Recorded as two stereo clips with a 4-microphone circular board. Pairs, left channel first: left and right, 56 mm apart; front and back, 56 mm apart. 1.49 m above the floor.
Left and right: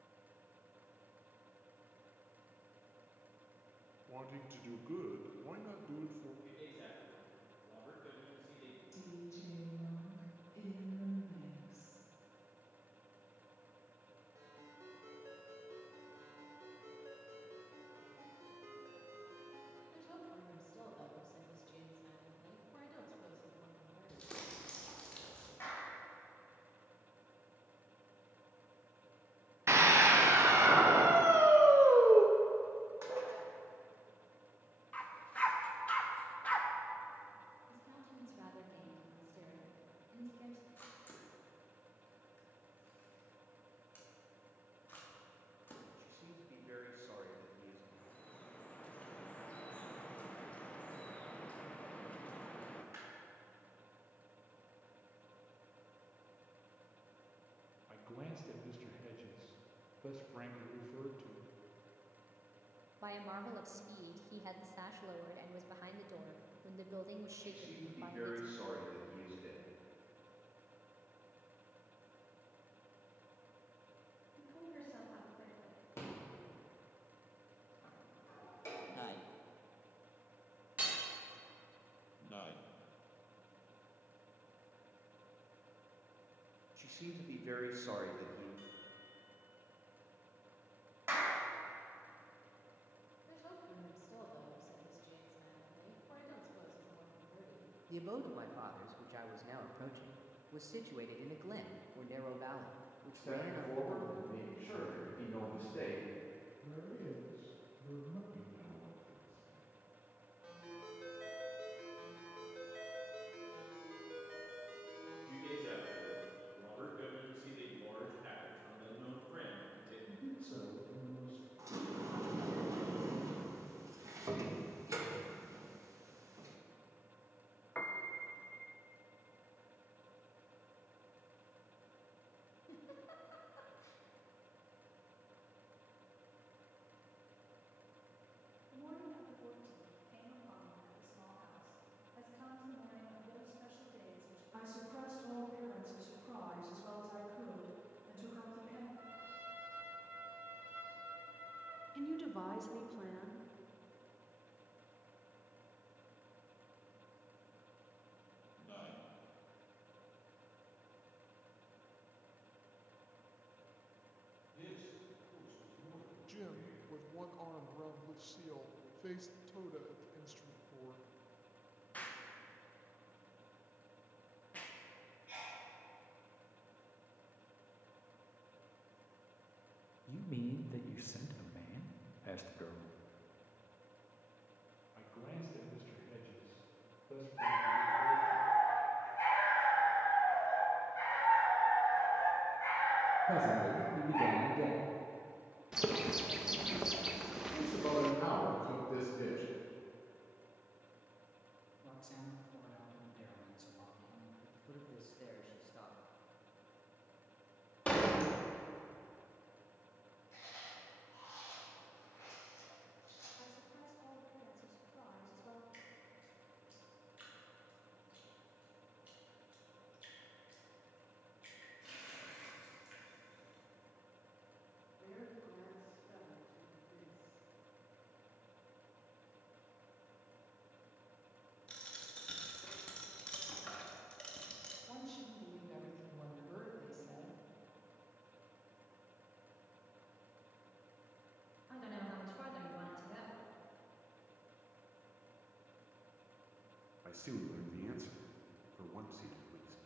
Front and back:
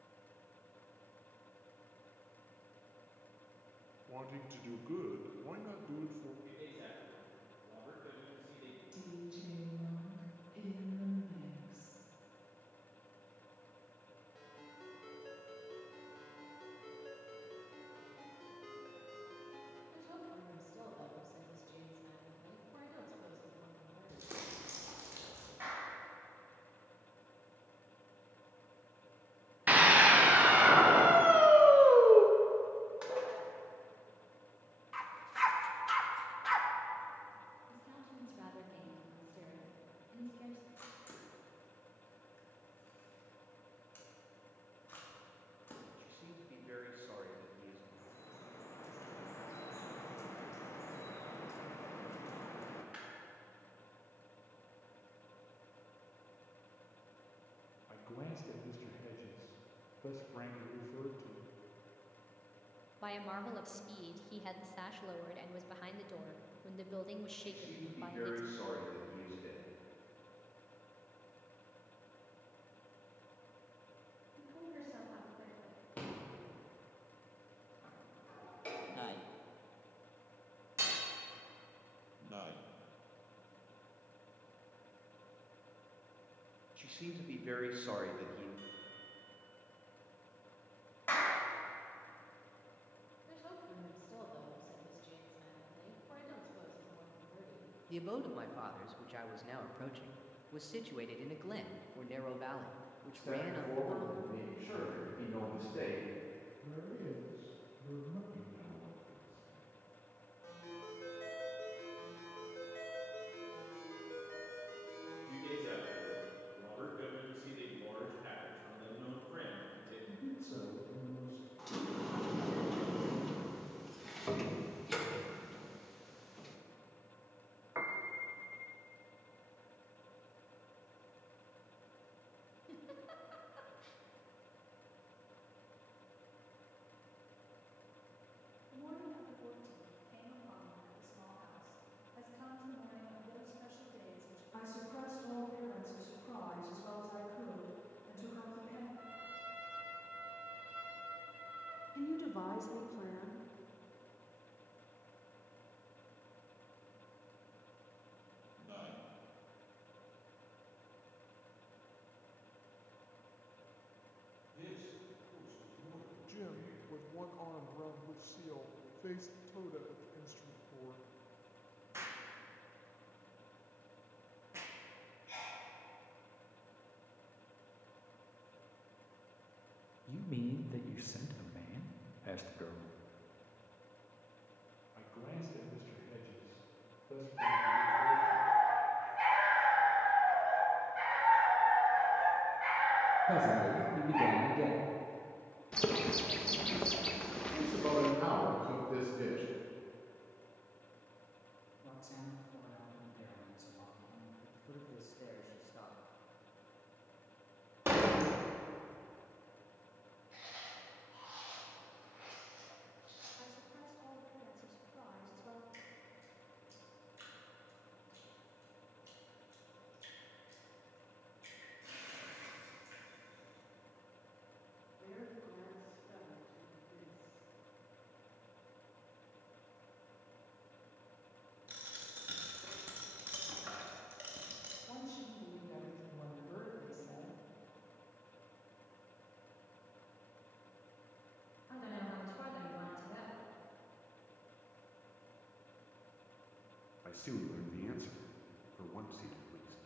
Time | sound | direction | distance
4.1 | a man speaking | 135° right | 0.9 m
6.4 | a man speaking | 170° left | 1.4 m
8.9 | a woman speaking | 110° left | 1.8 m
14.3 | a ringtone | 95° right | 1.3 m
19.9 | a woman speaking | 160° left | 1.9 m
24.1 | crumpling | 160° left | 1.8 m
25.6 | a clap | 130° left | 3 m
29.7 | a scream | 120° right | 0.7 m
33.0 | dishes clattering | 110° right | 1.5 m
34.9 | a dog barking | 90° left | 0.9 m
37.7 | a woman speaking | 125° right | 1.8 m
40.8 | a camera shutter | 45° left | 1.6 m
46.0 | a man speaking | 130° right | 1.2 m
47.9 | dripping | 25° left | 0.7 m
52.9 | a clap | 115° right | 2.5 m
57.9 | a man speaking | 15° right | 0.9 m
63.0 | a woman speaking | 85° right | 0.7 m
67.4 | a man speaking | 30° right | 1.7 m
74.4 | a woman speaking | 150° left | 3 m
76.0 | a rattle | 60° left | 2.5 m
78.9 | a man speaking | 50° left | 0.6 m
80.8 | hammering | 150° right | 1.9 m
82.2 | a man speaking | 145° left | 0.7 m
86.8 | a man speaking | 115° right | 0.9 m
88.6 | a chime | 45° right | 2.5 m
91.1 | a clap | 50° right | 2.5 m
93.3 | a woman speaking | 60° left | 1.7 m
97.9 | a man speaking | 90° right | 0.8 m
103.1 | a man speaking | 45° left | 1.8 m
106.6 | a man speaking | 140° left | 3 m
108.3 | a man speaking | 130° right | 2 m
110.4 | a ringtone | 25° right | 3 m
115.3 | a man speaking | 155° right | 3.5 m
120.1 | a man speaking | 25° left | 3 m
121.6 | a sliding door | 90° right | 1.0 m
127.8 | a piano | 150° left | 0.7 m
132.7 | a giggle | 75° left | 0.9 m
138.7 | a woman speaking | 145° right | 2.5 m
144.5 | a woman speaking | 25° right | 2.5 m
148.9 | a trumpet | 120° right | 1.0 m
151.9 | a woman speaking | straight ahead | 1.0 m
158.6 | a man speaking | 145° left | 1.8 m
164.5 | a man speaking | 150° left | 2.5 m
166.3 | a woman speaking | 5° left | 0.6 m
171.9 | an explosion | 150° left | 0.9 m
175.3 | a sneeze | 30° right | 2.0 m
180.1 | a man speaking | 45° left | 0.7 m
184.9 | a man speaking | 35° left | 1.6 m
187.4 | a dog barking | 105° left | 2 m
193.3 | a man speaking | 100° right | 1.2 m
195.7 | a bird | 35° right | 0.7 m
197.4 | a man speaking | 120° left | 2.0 m
201.8 | a man speaking | 15° left | 1.9 m
204.4 | a man speaking | 20° left | 0.9 m
207.8 | a door slam | 155° left | 1.5 m
210.3 | chewing | 120° left | 4 m
213.4 | a woman speaking | 105° left | 1.9 m
215.7 | dripping | 150° right | 2.0 m
221.8 | a running tap | 170° right | 3.5 m
225.0 | a woman speaking | 60° left | 3 m
231.7 | a dropped coin | 155° left | 1.1 m
234.9 | a woman speaking | 5° left | 2 m
241.7 | a woman speaking | straight ahead | 3 m
247.1 | a man speaking | 50° right | 1.0 m